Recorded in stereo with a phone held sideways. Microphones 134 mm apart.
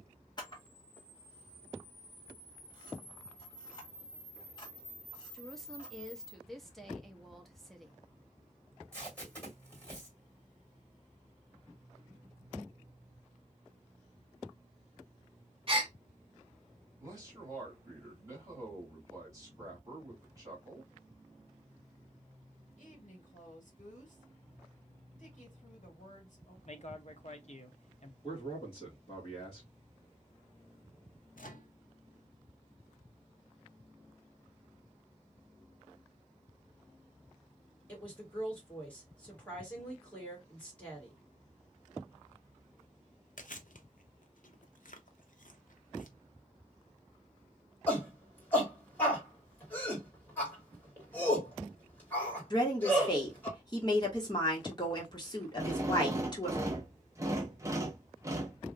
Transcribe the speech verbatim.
Jerusalem is to this day a walled city. Bless your heart, Peter. No, replied Scrapper with a chuckle. Evening clothes, Goose. Dickie threw the words over. May God requite you. And where's Robinson? Bobby asked. It was the girl's voice, surprisingly clear and steady. Dreading this fate, he made up his mind to go in pursuit of his wife to a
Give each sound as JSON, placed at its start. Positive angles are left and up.
{"t": 0.4, "sound": "a camera shutter", "side_deg": 30, "distance_m": 1.5}
{"t": 5.3, "sound": "a woman speaking", "side_deg": 0, "distance_m": 0.9}
{"t": 8.9, "sound": "tape being pulled", "side_deg": 10, "distance_m": 2.5}
{"t": 15.7, "sound": "a gasp", "side_deg": -40, "distance_m": 0.7}
{"t": 17.0, "sound": "a man speaking", "side_deg": -25, "distance_m": 2.0}
{"t": 22.8, "sound": "a woman speaking", "side_deg": 70, "distance_m": 1.7}
{"t": 26.6, "sound": "a man speaking", "side_deg": 55, "distance_m": 0.7}
{"t": 28.2, "sound": "a man speaking", "side_deg": 35, "distance_m": 1.5}
{"t": 31.4, "sound": "a microwave", "side_deg": 85, "distance_m": 0.5}
{"t": 37.9, "sound": "a woman speaking", "side_deg": 10, "distance_m": 2.5}
{"t": 43.4, "sound": "chewing", "side_deg": 80, "distance_m": 0.6}
{"t": 47.9, "sound": "a shout", "side_deg": 15, "distance_m": 2.5}
{"t": 52.5, "sound": "a woman speaking", "side_deg": 30, "distance_m": 1.6}
{"t": 55.6, "sound": "a drill", "side_deg": -25, "distance_m": 0.7}